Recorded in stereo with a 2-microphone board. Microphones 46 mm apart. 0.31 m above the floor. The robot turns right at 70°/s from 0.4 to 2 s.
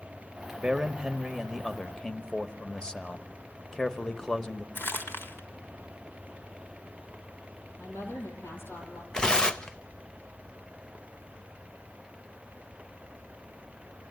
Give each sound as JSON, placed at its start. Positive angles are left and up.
{"t": 0.6, "sound": "a man speaking", "side_deg": -25, "distance_m": 1.2}
{"t": 4.8, "sound": "crumpling", "side_deg": 55, "distance_m": 1.9}
{"t": 7.8, "sound": "a woman speaking", "side_deg": 60, "distance_m": 8.0}
{"t": 9.1, "sound": "tearing paper", "side_deg": 20, "distance_m": 0.7}